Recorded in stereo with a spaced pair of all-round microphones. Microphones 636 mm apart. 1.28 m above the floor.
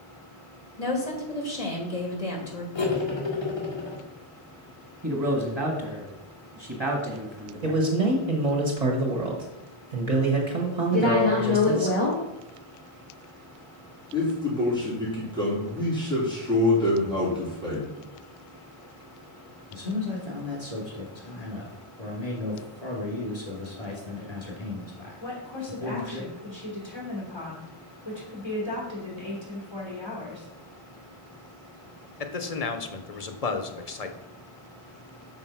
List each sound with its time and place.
0.8 s a woman speaking: 65° left (ahead or behind), 2 m
2.8 s cutlery clinking: 45° left (ahead or behind), 2 m
5.0 s a man speaking: 40° right (ahead or behind), 1.4 m
7.6 s a man speaking: 85° right, 1.3 m
10.9 s a woman speaking: 45° right (ahead or behind), 1.6 m
14.1 s a man speaking: 5° left (ahead or behind), 3 m
19.7 s a man speaking: 75° left (ahead or behind), 3 m
25.2 s a woman speaking: 45° left (ahead or behind), 3.5 m
32.2 s a man speaking: 70° left (ahead or behind), 0.9 m